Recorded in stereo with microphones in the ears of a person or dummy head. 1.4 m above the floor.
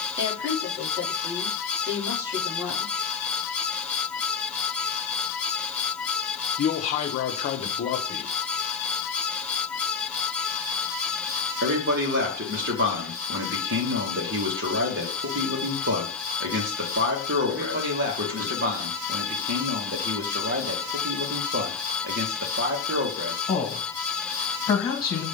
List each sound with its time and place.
0.2 s a woman speaking: 15° right (ahead or behind), 1.6 m
6.6 s a man speaking: 40° left (ahead or behind), 0.7 m
11.6 s a man speaking: 55° right (ahead or behind), 0.8 m
17.5 s a man speaking: 55° right (ahead or behind), 0.8 m
23.5 s a woman speaking: 25° left (ahead or behind), 1.8 m